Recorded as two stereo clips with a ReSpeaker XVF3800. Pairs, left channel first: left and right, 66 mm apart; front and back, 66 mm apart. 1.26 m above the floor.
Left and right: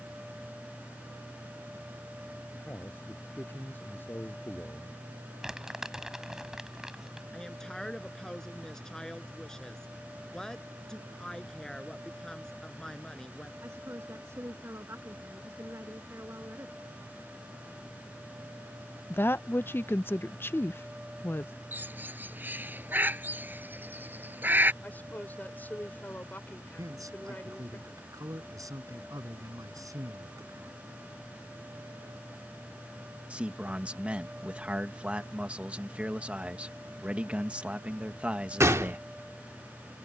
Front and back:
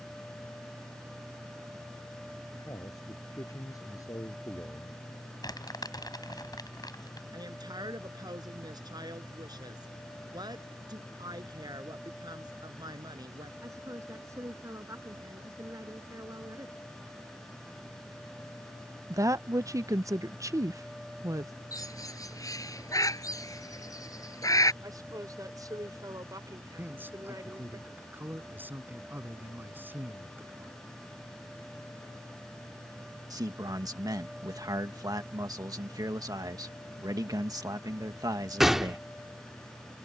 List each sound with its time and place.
2.6 s a man speaking: 30° left; by 5.0 s 35° left
5.4 s crumpling: 5° right
7.3 s a woman speaking: 175° left
13.6 s a woman speaking: 140° right
19.1 s a woman speaking: 145° left
21.7 s a bird: 30° right
24.8 s a woman speaking: 155° left
26.8 s a man speaking: 120° right
33.3 s a man speaking: 160° right
38.6 s a gunshot: 95° right